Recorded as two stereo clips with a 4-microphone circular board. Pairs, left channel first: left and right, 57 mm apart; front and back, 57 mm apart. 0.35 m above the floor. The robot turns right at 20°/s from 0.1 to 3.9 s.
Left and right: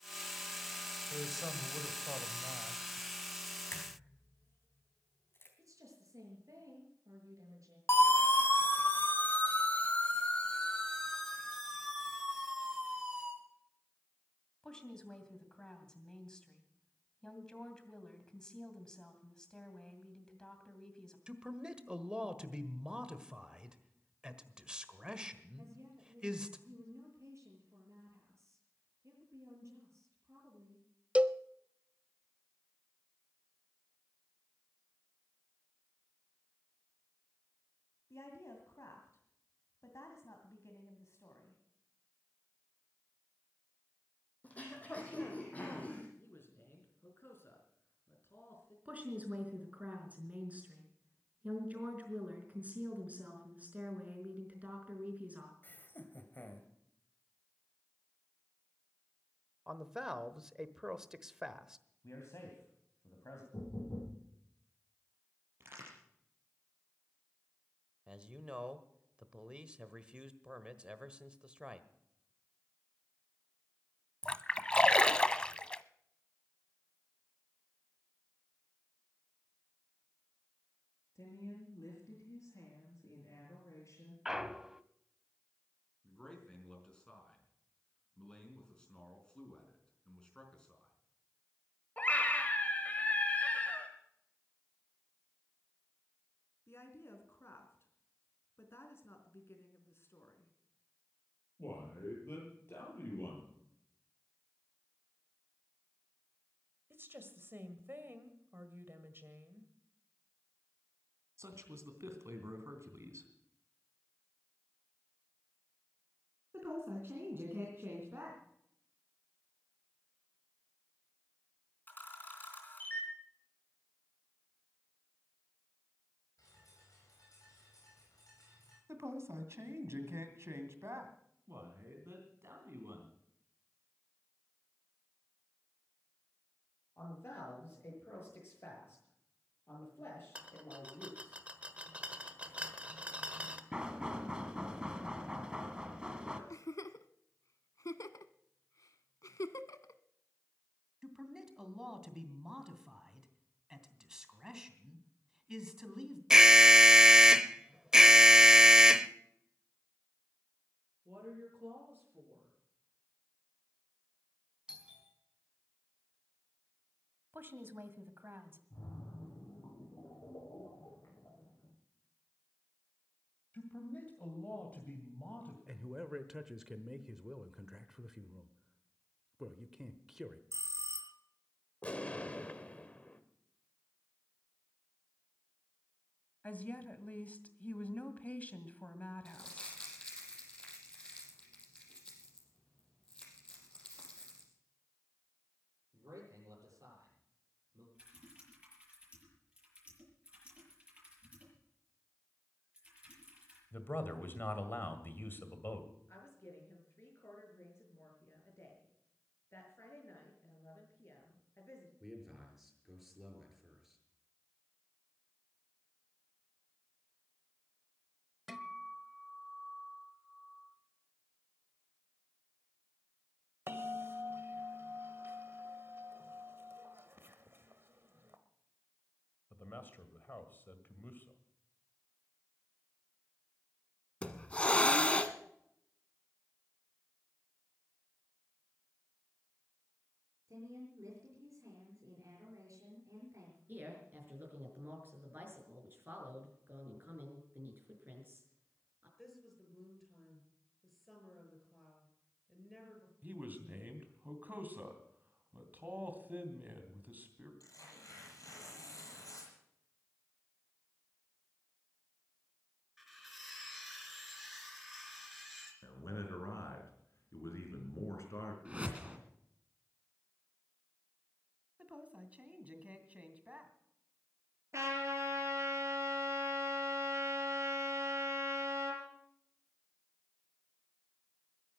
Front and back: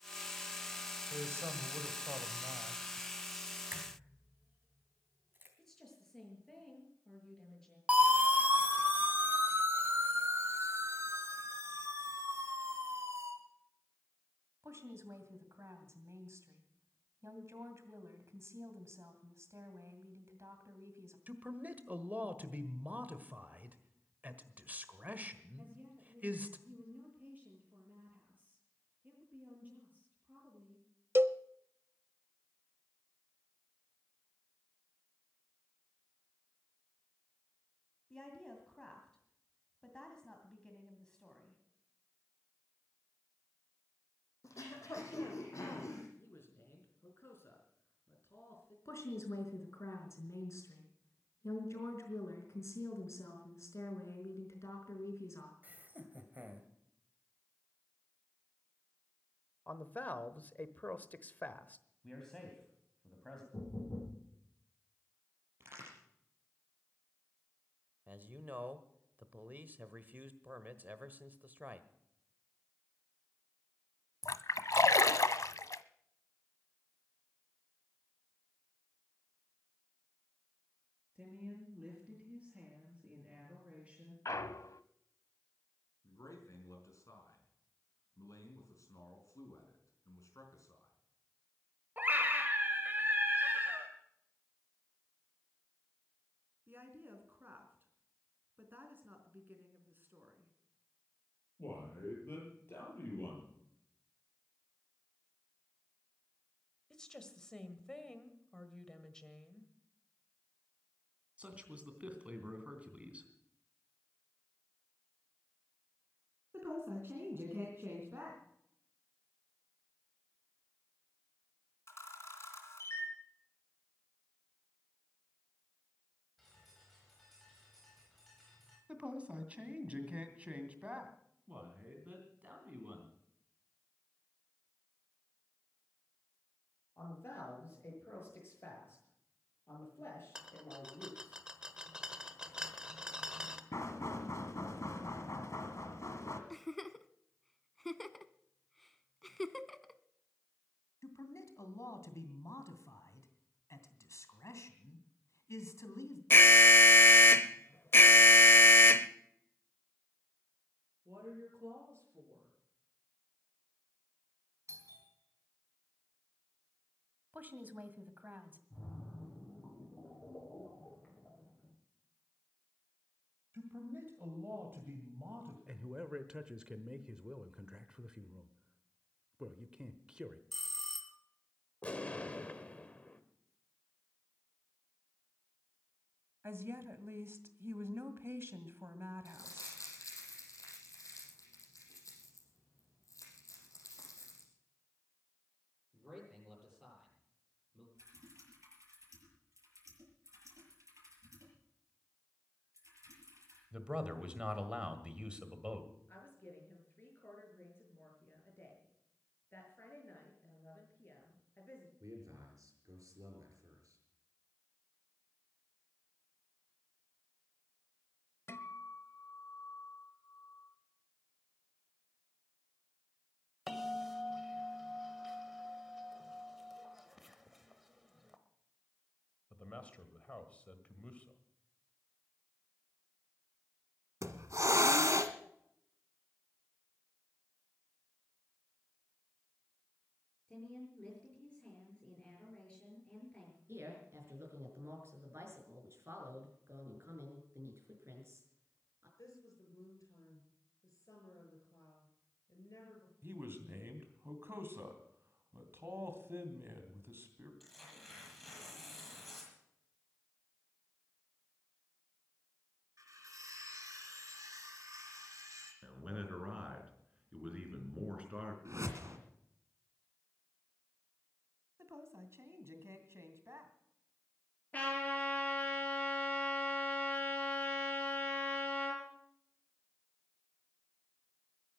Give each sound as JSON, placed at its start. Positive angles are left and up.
{"t": 1.1, "sound": "a man speaking", "azimuth_deg": 175, "distance_m": 1.9}
{"t": 3.7, "sound": "a crack", "azimuth_deg": 125, "distance_m": 3.5}
{"t": 5.6, "sound": "a woman speaking", "azimuth_deg": -85, "distance_m": 7.0}
{"t": 7.9, "sound": "a siren", "azimuth_deg": 115, "distance_m": 3.0}
{"t": 14.6, "sound": "a woman speaking", "azimuth_deg": 165, "distance_m": 2.5}
{"t": 21.3, "sound": "a man speaking", "azimuth_deg": -155, "distance_m": 1.5}
{"t": 25.6, "sound": "a woman speaking", "azimuth_deg": -120, "distance_m": 7.5}
{"t": 31.1, "sound": "a cowbell", "azimuth_deg": -150, "distance_m": 0.5}
{"t": 38.1, "sound": "a woman speaking", "azimuth_deg": 75, "distance_m": 2.0}
{"t": 44.4, "sound": "throat clearing", "azimuth_deg": 25, "distance_m": 4.0}
{"t": 46.2, "sound": "a man speaking", "azimuth_deg": 45, "distance_m": 4.0}
{"t": 48.9, "sound": "a woman speaking", "azimuth_deg": -30, "distance_m": 4.5}
{"t": 55.6, "sound": "laughter", "azimuth_deg": 135, "distance_m": 2.0}
{"t": 59.7, "sound": "a man speaking", "azimuth_deg": -20, "distance_m": 1.0}
{"t": 62.0, "sound": "a man speaking", "azimuth_deg": 80, "distance_m": 2.5}
{"t": 63.5, "sound": "knocking", "azimuth_deg": 45, "distance_m": 9.5}
{"t": 65.6, "sound": "a crack", "azimuth_deg": -135, "distance_m": 5.5}
{"t": 68.1, "sound": "a man speaking", "azimuth_deg": -150, "distance_m": 1.1}
{"t": 74.2, "sound": "a splash", "azimuth_deg": 15, "distance_m": 0.6}
{"t": 81.2, "sound": "a woman speaking", "azimuth_deg": 105, "distance_m": 6.0}
{"t": 84.2, "sound": "a clunk", "azimuth_deg": -10, "distance_m": 0.7}
{"t": 86.0, "sound": "a man speaking", "azimuth_deg": 15, "distance_m": 5.0}
{"t": 92.0, "sound": "a scream", "azimuth_deg": 140, "distance_m": 1.4}
{"t": 96.7, "sound": "a woman speaking", "azimuth_deg": 130, "distance_m": 3.5}
{"t": 101.6, "sound": "a man speaking", "azimuth_deg": 45, "distance_m": 9.0}
{"t": 106.9, "sound": "a woman speaking", "azimuth_deg": -75, "distance_m": 1.9}
{"t": 111.4, "sound": "a man speaking", "azimuth_deg": -115, "distance_m": 3.0}
{"t": 116.5, "sound": "a woman speaking", "azimuth_deg": -135, "distance_m": 3.0}
{"t": 121.9, "sound": "a camera shutter", "azimuth_deg": 35, "distance_m": 3.0}
{"t": 126.4, "sound": "a bird", "azimuth_deg": 85, "distance_m": 9.5}
{"t": 128.9, "sound": "a woman speaking", "azimuth_deg": -115, "distance_m": 1.9}
{"t": 131.5, "sound": "a man speaking", "azimuth_deg": -125, "distance_m": 3.0}
{"t": 137.0, "sound": "a man speaking", "azimuth_deg": 45, "distance_m": 9.5}
{"t": 140.3, "sound": "a rattle", "azimuth_deg": -125, "distance_m": 1.3}
{"t": 143.7, "sound": "knocking", "azimuth_deg": -20, "distance_m": 2.0}
{"t": 146.5, "sound": "a giggle", "azimuth_deg": 90, "distance_m": 0.7}
{"t": 151.0, "sound": "a man speaking", "azimuth_deg": -10, "distance_m": 2.5}
{"t": 156.3, "sound": "an alarm", "azimuth_deg": -15, "distance_m": 0.7}
{"t": 161.1, "sound": "a woman speaking", "azimuth_deg": -140, "distance_m": 7.0}
{"t": 164.7, "sound": "a doorbell", "azimuth_deg": -165, "distance_m": 4.5}
{"t": 167.3, "sound": "a woman speaking", "azimuth_deg": -130, "distance_m": 1.7}
{"t": 168.7, "sound": "a splash", "azimuth_deg": 70, "distance_m": 10.0}
{"t": 173.5, "sound": "a man speaking", "azimuth_deg": 145, "distance_m": 2.5}
{"t": 175.7, "sound": "a man speaking", "azimuth_deg": -155, "distance_m": 0.9}
{"t": 180.5, "sound": "a bell", "azimuth_deg": -85, "distance_m": 2.0}
{"t": 181.8, "sound": "an explosion", "azimuth_deg": 45, "distance_m": 1.2}
{"t": 186.4, "sound": "a woman speaking", "azimuth_deg": 145, "distance_m": 1.6}
{"t": 189.2, "sound": "crumpling", "azimuth_deg": 15, "distance_m": 5.0}
{"t": 195.9, "sound": "a man speaking", "azimuth_deg": -105, "distance_m": 8.5}
{"t": 197.9, "sound": "typing on a keyboard", "azimuth_deg": -155, "distance_m": 7.5}
{"t": 203.7, "sound": "a man speaking", "azimuth_deg": 115, "distance_m": 2.0}
{"t": 206.1, "sound": "a woman speaking", "azimuth_deg": 50, "distance_m": 7.0}
{"t": 212.0, "sound": "a man speaking", "azimuth_deg": -175, "distance_m": 6.0}
{"t": 218.5, "sound": "a guitar", "azimuth_deg": -5, "distance_m": 1.2}
{"t": 223.7, "sound": "a bell", "azimuth_deg": -95, "distance_m": 1.3}
{"t": 229.5, "sound": "a man speaking", "azimuth_deg": 55, "distance_m": 2.0}
{"t": 234.2, "sound": "a hiss", "azimuth_deg": 155, "distance_m": 1.1}
{"t": 240.5, "sound": "a woman speaking", "azimuth_deg": -70, "distance_m": 6.0}
{"t": 243.7, "sound": "a woman speaking", "azimuth_deg": -140, "distance_m": 6.0}
{"t": 249.2, "sound": "a woman speaking", "azimuth_deg": 5, "distance_m": 6.5}
{"t": 253.2, "sound": "a man speaking", "azimuth_deg": -145, "distance_m": 3.0}
{"t": 257.6, "sound": "tearing paper", "azimuth_deg": 90, "distance_m": 9.0}
{"t": 263.0, "sound": "cutlery clinking", "azimuth_deg": -175, "distance_m": 3.0}
{"t": 265.8, "sound": "a man speaking", "azimuth_deg": 110, "distance_m": 4.0}
{"t": 268.6, "sound": "a whoosh", "azimuth_deg": -155, "distance_m": 2.0}
{"t": 271.8, "sound": "a woman speaking", "azimuth_deg": -150, "distance_m": 2.0}
{"t": 274.7, "sound": "a trumpet", "azimuth_deg": -65, "distance_m": 5.5}